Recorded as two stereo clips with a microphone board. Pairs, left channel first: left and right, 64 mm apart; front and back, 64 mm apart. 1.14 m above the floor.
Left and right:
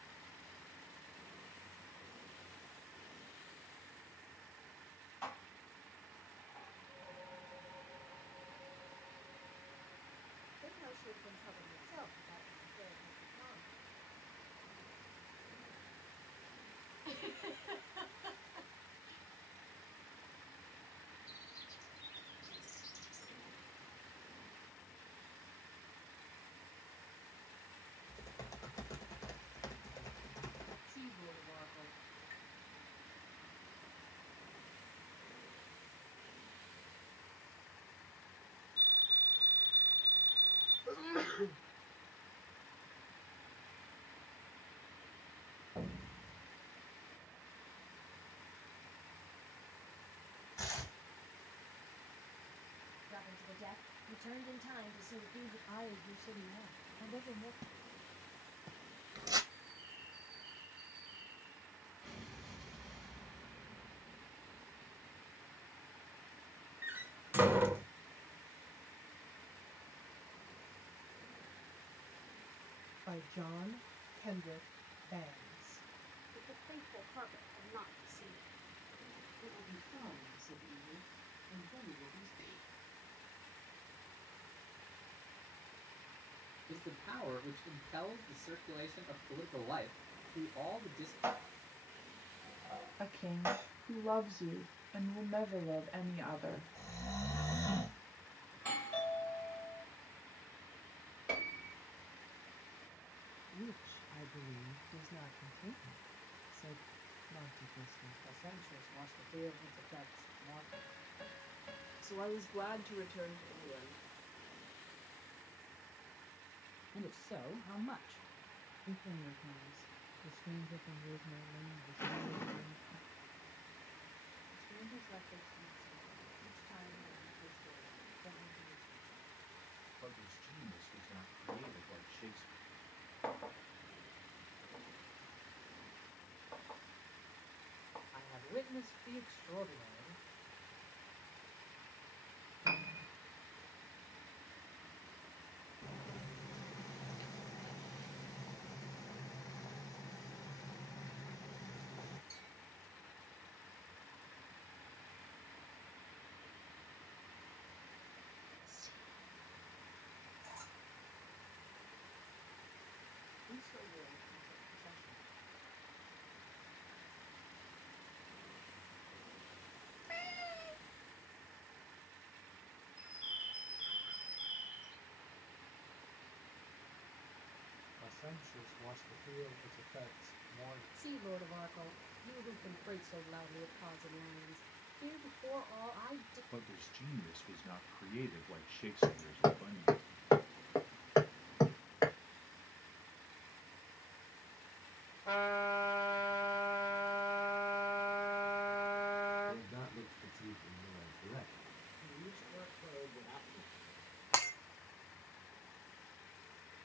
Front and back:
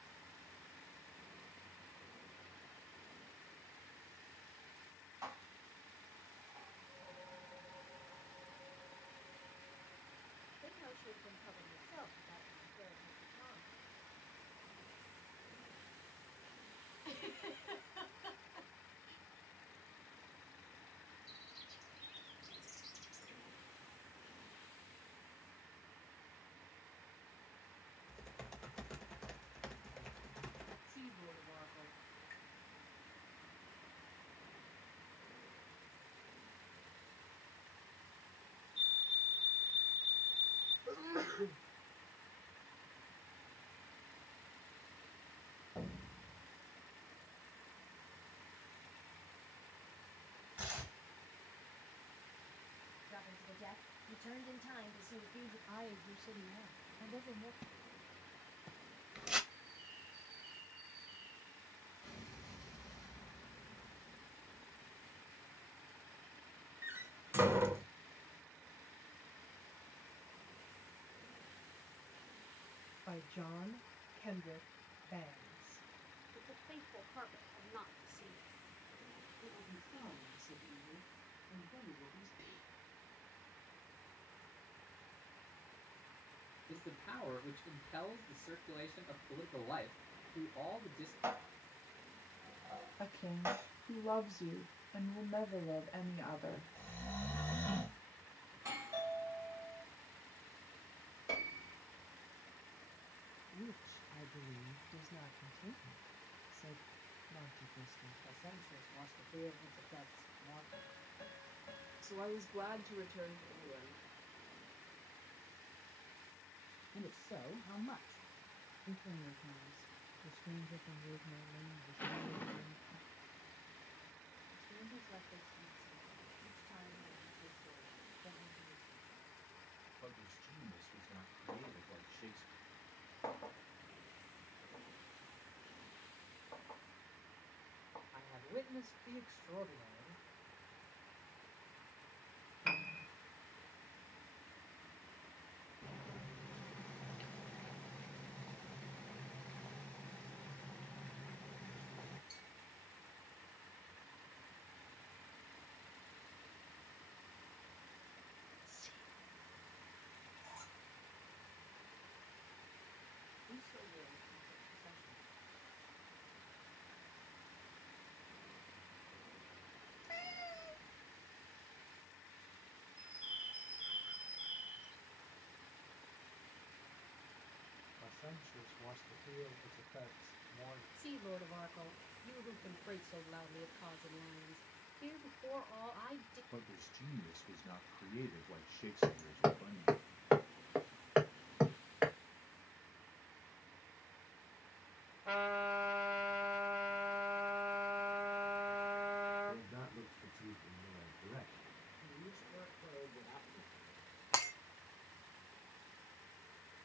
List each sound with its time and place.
5.2 s dishes clattering: 145° left, 2 m
6.9 s a whoosh: 150° left, 2.5 m
10.6 s a woman speaking: 60° right, 1.0 m
17.1 s a giggle: 50° right, 2.5 m
21.3 s a bird: 95° left, 1.7 m
28.1 s typing on a keyboard: 80° left, 0.8 m
30.9 s a woman speaking: 125° left, 1.5 m
32.3 s tapping: 40° right, 2.5 m
38.8 s a fire alarm: 110° left, 1.2 m
40.9 s a sneeze: 160° left, 0.8 m
45.8 s an explosion: 65° right, 1.1 m
50.6 s tearing paper: 120° left, 2.5 m
53.1 s a woman speaking: 55° right, 1.6 m
55.7 s a woman speaking: 105° left, 0.6 m
57.6 s a splash: 95° right, 0.7 m
59.5 s a bird: 120° left, 2.5 m
62.0 s an explosion: 5° right, 2 m
66.8 s a door slam: 140° right, 0.6 m
73.1 s a woman speaking: 60° right, 1.2 m
76.3 s a woman speaking: 105° right, 0.6 m
79.4 s a woman speaking: 15° right, 1.9 m
82.4 s whispering: 125° left, 1.0 m
86.7 s a man speaking: 55° right, 2 m
91.2 s dishes clattering: 135° right, 0.7 m
93.0 s a woman speaking: 20° right, 1.5 m
96.8 s snoring: 60° left, 1.2 m
98.5 s a doorbell: 145° left, 1.8 m
101.3 s a piano: 20° right, 2.0 m
103.5 s a woman speaking: 35° left, 0.7 m
108.2 s a man speaking: 5° right, 1.3 m
110.7 s a piano: 5° right, 0.9 m
112.0 s a woman speaking: 145° left, 1.7 m
116.9 s a man speaking: 5° left, 0.8 m
118.9 s a woman speaking: 65° right, 0.9 m
122.0 s a zipper: 55° left, 0.6 m
124.5 s a woman speaking: 140° left, 2 m
130.0 s a man speaking: 10° right, 1.8 m
131.5 s a clink: 20° left, 0.9 m
138.1 s a man speaking: 145° left, 1.5 m
142.7 s a piano: 75° right, 0.8 m
145.8 s boiling: 70° left, 0.8 m
152.3 s a bell: 105° left, 1.9 m
158.7 s whispering: 85° right, 0.7 m
160.4 s a squeak: 35° right, 2.5 m
163.5 s a man speaking: 135° left, 2 m
169.8 s a cat meowing: 20° left, 0.8 m
173.0 s a bird: 140° right, 0.8 m
178.0 s a man speaking: 60° right, 1.3 m
180.9 s a woman speaking: 70° right, 0.9 m
186.5 s a man speaking: 15° left, 0.9 m
189.0 s hammering: 105° left, 0.9 m
195.2 s a trumpet: 105° left, 1.9 m
199.5 s a man speaking: 115° left, 2.5 m
202.0 s a man speaking: 15° left, 1.3 m
204.3 s breaking glass: 40° left, 0.8 m